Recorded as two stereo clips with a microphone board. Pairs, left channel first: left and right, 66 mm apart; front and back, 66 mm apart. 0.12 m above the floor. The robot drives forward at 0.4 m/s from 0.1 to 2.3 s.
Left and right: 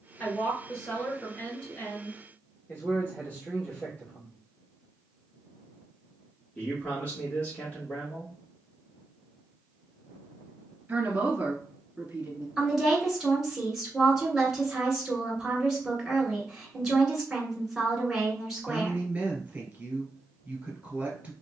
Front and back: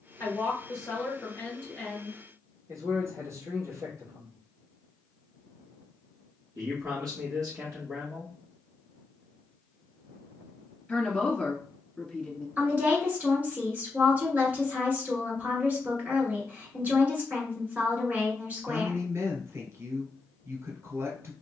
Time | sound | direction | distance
0.2 | a woman speaking | 35° left | 1.9 m
2.7 | a man speaking | 150° left | 1.8 m
6.5 | a man speaking | 155° left | 2.0 m
10.9 | a woman speaking | 70° right | 1.2 m
12.6 | a woman speaking | 175° right | 1.8 m
18.7 | a woman speaking | 150° right | 1.6 m